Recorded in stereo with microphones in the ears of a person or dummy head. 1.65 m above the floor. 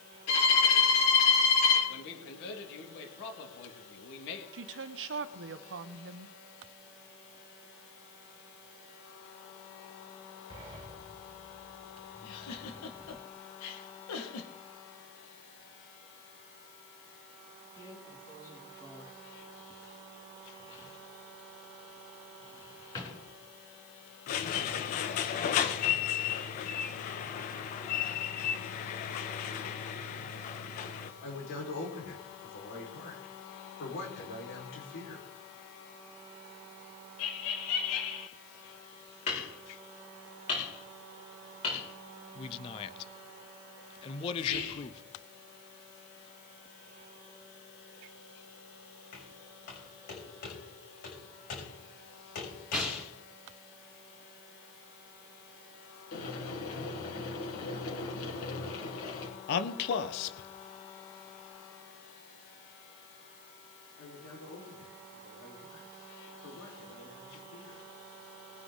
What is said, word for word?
When we've converted you to a proper point of view, we may... She turned sharply upon him. Down to open it with a light heart, for what had I now to fear? We deny it. And what is your proof? Unclasp.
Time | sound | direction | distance
0.3 | a violin | 75° left (ahead or behind) | 7 m
1.9 | a man speaking | 60° left (ahead or behind) | 2 m
4.5 | a woman speaking | 70° right (ahead or behind) | 0.9 m
10.5 | a sliding door | 30° right (ahead or behind) | 2.0 m
12.2 | a giggle | 80° left | 2.0 m
17.8 | a drawer | 15° left (ahead or behind) | 4.5 m
24.3 | a squeak | 40° left (ahead or behind) | 1.1 m
31.2 | a man speaking | 60° left (ahead or behind) | 5 m
37.2 | laughter | 75° left (ahead or behind) | 1.6 m
39.3 | hammering | 25° left (ahead or behind) | 5.5 m
42.4 | a man speaking | 30° left (ahead or behind) | 0.8 m
44.4 | whispering | 80° left | 9 m
49.1 | knocking | 50° left (ahead or behind) | 7 m
52.7 | a gunshot | 10° right (ahead or behind) | 3.5 m
56.1 | boiling | 45° left (ahead or behind) | 4.5 m
59.5 | a man speaking | 55° left (ahead or behind) | 1.1 m
64.0 | a man speaking | 70° left (ahead or behind) | 4.5 m